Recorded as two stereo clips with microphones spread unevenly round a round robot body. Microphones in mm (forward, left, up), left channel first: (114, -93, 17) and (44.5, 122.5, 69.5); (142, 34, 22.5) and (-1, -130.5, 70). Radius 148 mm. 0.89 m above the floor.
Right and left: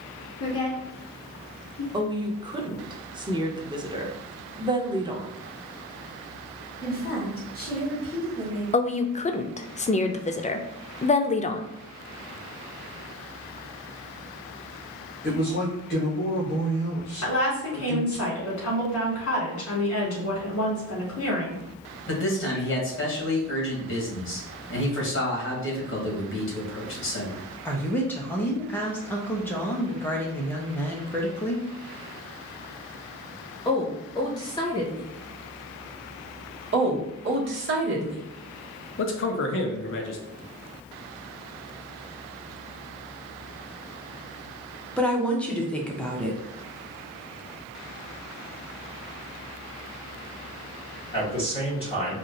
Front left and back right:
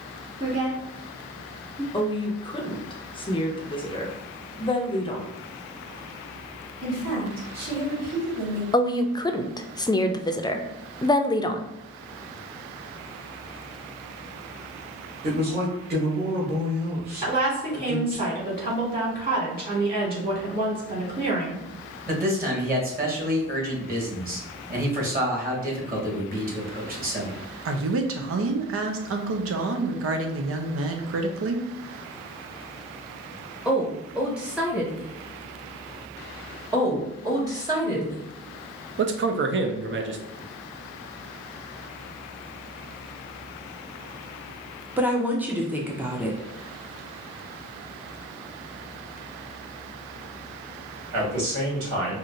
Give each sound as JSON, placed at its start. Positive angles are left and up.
{"t": 0.4, "sound": "a woman speaking", "azimuth_deg": -70, "distance_m": 1.6}
{"t": 1.9, "sound": "a woman speaking", "azimuth_deg": 30, "distance_m": 0.8}
{"t": 6.8, "sound": "a woman speaking", "azimuth_deg": -140, "distance_m": 1.9}
{"t": 8.7, "sound": "a woman speaking", "azimuth_deg": -20, "distance_m": 0.6}
{"t": 15.2, "sound": "a man speaking", "azimuth_deg": -85, "distance_m": 1.5}
{"t": 17.2, "sound": "a woman speaking", "azimuth_deg": -80, "distance_m": 2.0}
{"t": 22.1, "sound": "a man speaking", "azimuth_deg": -80, "distance_m": 1.6}
{"t": 27.6, "sound": "a woman speaking", "azimuth_deg": -140, "distance_m": 0.6}
{"t": 33.6, "sound": "a woman speaking", "azimuth_deg": -35, "distance_m": 1.0}
{"t": 36.7, "sound": "a woman speaking", "azimuth_deg": 145, "distance_m": 1.2}
{"t": 39.0, "sound": "a man speaking", "azimuth_deg": -90, "distance_m": 0.6}
{"t": 45.0, "sound": "a woman speaking", "azimuth_deg": -30, "distance_m": 0.8}
{"t": 51.1, "sound": "a man speaking", "azimuth_deg": -140, "distance_m": 1.8}